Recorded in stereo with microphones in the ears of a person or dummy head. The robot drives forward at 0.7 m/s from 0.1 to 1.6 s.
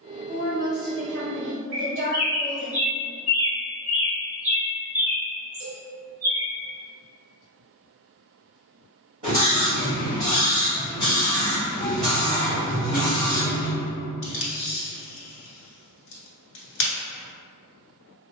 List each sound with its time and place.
0.3 s a woman speaking: 30° left (ahead or behind), 0.7 m; by 2.7 s 10° left (ahead or behind), 1.5 m
1.7 s a bird: 40° right (ahead or behind), 1.5 m
5.6 s a cowbell: 55° right (ahead or behind), 0.8 m
9.2 s a scream: 25° right (ahead or behind), 1.4 m
14.2 s tape being pulled: 75° left (ahead or behind), 1.0 m